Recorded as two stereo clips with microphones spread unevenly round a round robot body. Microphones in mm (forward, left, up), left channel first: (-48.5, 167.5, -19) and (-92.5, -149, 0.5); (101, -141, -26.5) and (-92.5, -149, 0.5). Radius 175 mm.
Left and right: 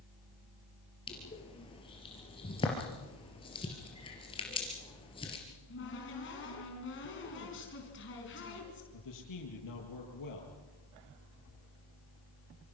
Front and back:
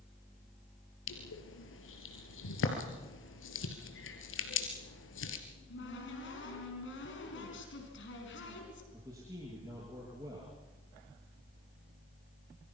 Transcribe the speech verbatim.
But the scheme did not work well.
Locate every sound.
1.1 s crushing: 5° left, 3.5 m
5.5 s a cupboard door: 25° left, 4 m
8.9 s a man speaking: 105° left, 7 m